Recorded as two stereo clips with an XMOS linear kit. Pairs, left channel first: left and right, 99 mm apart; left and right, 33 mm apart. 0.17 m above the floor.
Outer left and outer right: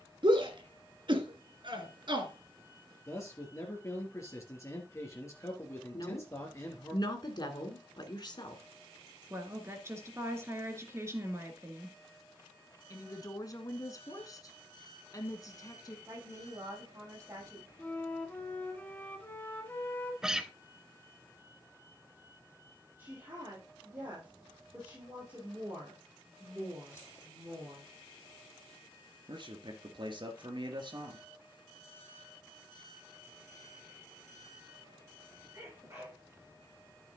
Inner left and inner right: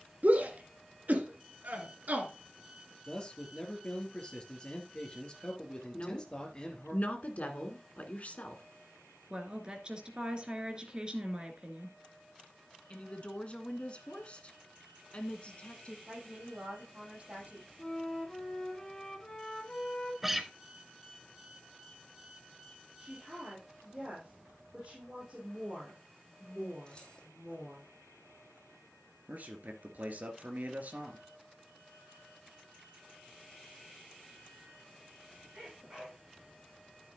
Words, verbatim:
Thus, with never-failing persistence and patience, coupled with intense no, thought and hard... Not the devil, but yourself. Well, that justifies higher education, in my opinion. Any of the doors or windows forced? And the detective fight really loud upon our statue. She had, yes, but she wanted more, more, more. Mercer picked the place up for me at Assam.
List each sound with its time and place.
0.2 s a shout: 55° right (ahead or behind), 2.5 m; by 3.0 s 50° right (ahead or behind), 2 m
3.1 s a man speaking: 30° left (ahead or behind), 2.5 m
5.9 s a woman speaking: 50° left (ahead or behind), 2.5 m
9.3 s a woman speaking: 30° right (ahead or behind), 2.5 m
12.9 s a woman speaking: 40° left (ahead or behind), 1.7 m
16.1 s a woman speaking: 30° right (ahead or behind), 6.5 m
17.8 s a flute: 20° left (ahead or behind), 1.9 m
20.2 s a guitar: 5° right (ahead or behind), 0.7 m
23.0 s a woman speaking: 20° right (ahead or behind), 5.5 m
26.9 s keys jangling: 25° left (ahead or behind), 6 m
29.3 s a man speaking: 55° right (ahead or behind), 2.5 m
35.5 s a sneeze: 30° right (ahead or behind), 7 m